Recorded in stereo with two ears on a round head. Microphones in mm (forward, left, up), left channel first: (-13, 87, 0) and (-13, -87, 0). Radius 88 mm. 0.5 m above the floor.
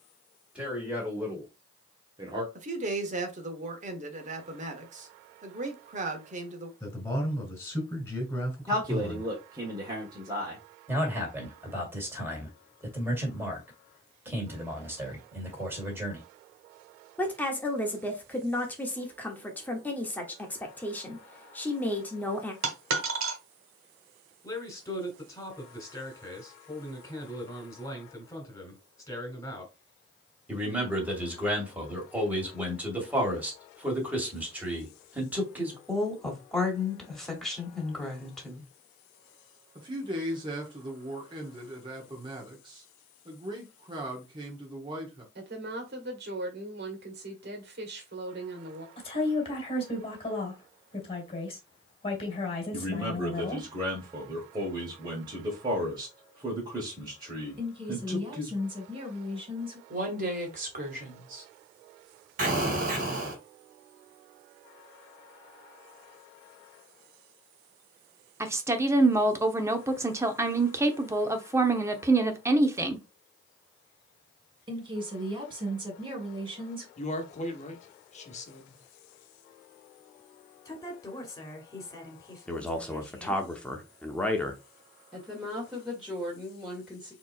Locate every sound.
0.6 s a man speaking: 5° right (ahead or behind), 1.7 m; by 2.5 s 25° right (ahead or behind), 1.0 m
2.5 s a man speaking: 40° right (ahead or behind), 1.2 m
6.8 s a man speaking: 15° left (ahead or behind), 2.5 m
8.7 s a man speaking: 20° right (ahead or behind), 1.4 m
10.9 s a man speaking: 10° right (ahead or behind), 2 m
17.2 s a woman speaking: 10° left (ahead or behind), 1.1 m
22.6 s a dropped coin: 75° right (ahead or behind), 1.4 m
24.4 s a man speaking: 15° left (ahead or behind), 2 m
30.5 s a man speaking: 10° right (ahead or behind), 2 m
35.9 s a woman speaking: centre (ahead or behind), 1.8 m
39.8 s a man speaking: 25° right (ahead or behind), 1.3 m
45.4 s a woman speaking: 55° right (ahead or behind), 1.7 m
49.0 s a woman speaking: 30° left (ahead or behind), 2.5 m
52.7 s a man speaking: 25° right (ahead or behind), 1.5 m
57.6 s a woman speaking: 25° right (ahead or behind), 2.5 m
59.9 s a woman speaking: 45° right (ahead or behind), 2 m
62.4 s an explosion: 45° right (ahead or behind), 2.5 m
68.4 s a woman speaking: 15° right (ahead or behind), 0.8 m
74.7 s a woman speaking: 25° right (ahead or behind), 2.5 m
77.0 s a man speaking: 35° left (ahead or behind), 1.1 m
80.7 s a woman speaking: 15° left (ahead or behind), 2 m
82.5 s a man speaking: 5° left (ahead or behind), 0.9 m
85.1 s a woman speaking: 5° right (ahead or behind), 2 m